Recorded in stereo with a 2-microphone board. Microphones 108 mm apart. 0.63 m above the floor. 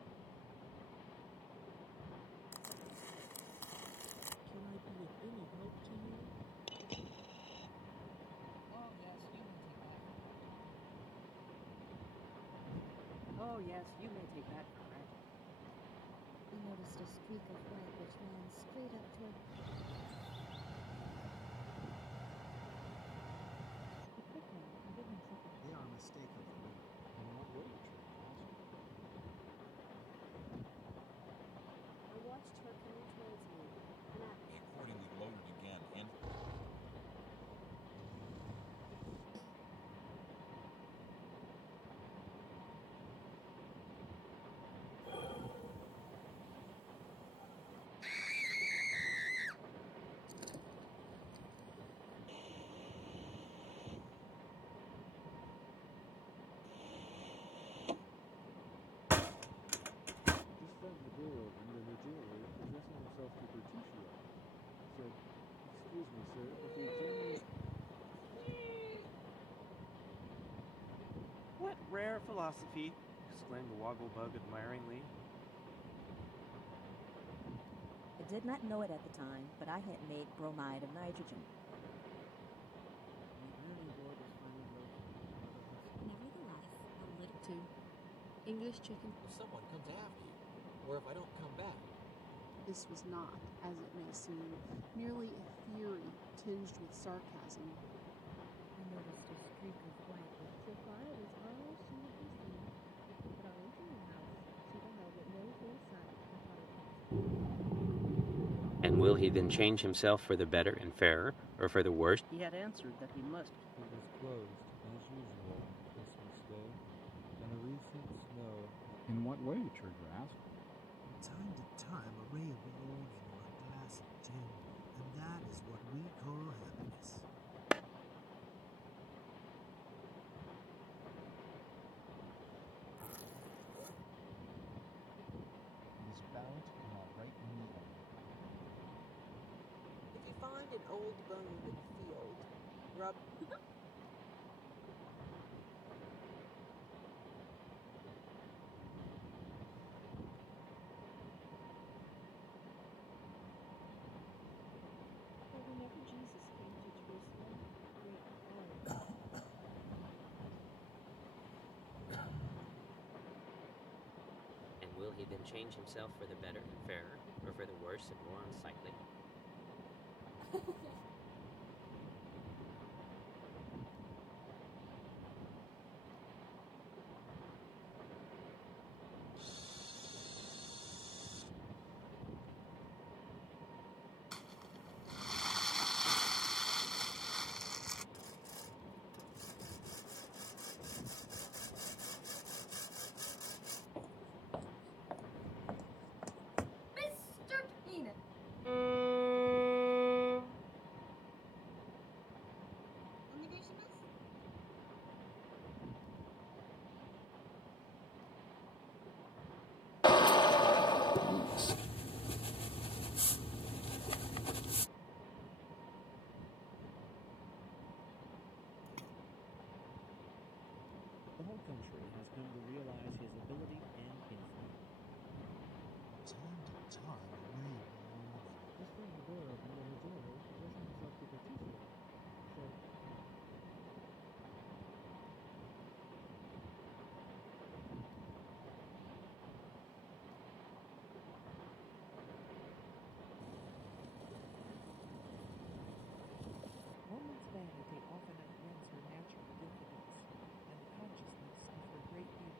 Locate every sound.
2.5 s crushing: 20° left (ahead or behind)
4.5 s a woman speaking: 45° right (ahead or behind)
6.7 s a dropped coin: 65° left (ahead or behind)
8.7 s a man speaking: 55° left (ahead or behind)
13.4 s a man speaking: 20° right (ahead or behind)
16.5 s a woman speaking: 35° right (ahead or behind)
19.4 s a bird: centre (ahead or behind)
24.2 s a woman speaking: centre (ahead or behind)
25.6 s a man speaking: 30° left (ahead or behind)
27.2 s a man speaking: 60° right (ahead or behind)
32.1 s a woman speaking: 35° left (ahead or behind)
34.5 s a man speaking: 75° left (ahead or behind)
36.2 s a sliding door: 50° right (ahead or behind)
39.4 s a snare drum: 35° right (ahead or behind)
45.0 s breathing: 55° left (ahead or behind)
48.0 s a scream: centre (ahead or behind)
50.3 s a door slam: 45° right (ahead or behind)
52.3 s a drawer: 85° right
59.1 s a door slam: 20° right (ahead or behind)
60.6 s a man speaking: 25° left (ahead or behind)
66.4 s a cat meowing: 65° left (ahead or behind)
71.6 s a man speaking: 10° left (ahead or behind)
78.2 s a woman speaking: 25° right (ahead or behind)
83.3 s a man speaking: 55° right (ahead or behind)
86.0 s a woman speaking: 50° left (ahead or behind)
87.4 s a woman speaking: 5° right (ahead or behind)
89.2 s a man speaking: 60° right (ahead or behind)
92.7 s a woman speaking: 30° right (ahead or behind)
98.8 s a woman speaking: 15° right (ahead or behind)
100.6 s a woman speaking: 30° right (ahead or behind)
107.1 s breathing: 50° right (ahead or behind)
108.8 s a man speaking: 10° right (ahead or behind)
112.3 s a woman speaking: 10° right (ahead or behind)
113.8 s a man speaking: 20° right (ahead or behind)
119.1 s a man speaking: 15° left (ahead or behind)
121.0 s a man speaking: 25° right (ahead or behind)
127.7 s a clap: 10° right (ahead or behind)
133.0 s a zipper: 20° right (ahead or behind)
136.0 s a man speaking: 40° right (ahead or behind)
140.1 s a woman speaking: 35° right (ahead or behind)
143.3 s a giggle: centre (ahead or behind)
155.5 s a woman speaking: 60° left (ahead or behind)
158.8 s a cough: 60° left (ahead or behind)
164.8 s a man speaking: centre (ahead or behind)
170.4 s laughter: 50° right (ahead or behind)
179.4 s a camera shutter: 60° right (ahead or behind)
184.3 s crumpling: 5° left (ahead or behind)
188.1 s sawing: 35° left (ahead or behind)
194.0 s footsteps: 5° left (ahead or behind); by 196.8 s 10° right (ahead or behind)
197.0 s a shout: centre (ahead or behind)
198.7 s a violin: 15° right (ahead or behind)
203.3 s a woman speaking: 55° right (ahead or behind)
210.0 s a drill: 40° left (ahead or behind)
211.5 s writing: 55° left (ahead or behind)
218.9 s a splash: 80° right
221.4 s a man speaking: 20° right (ahead or behind)
226.1 s a man speaking: 40° left (ahead or behind)
228.8 s a man speaking: 35° right (ahead or behind)
243.4 s boiling: 65° right (ahead or behind)
247.1 s a woman speaking: 15° right (ahead or behind)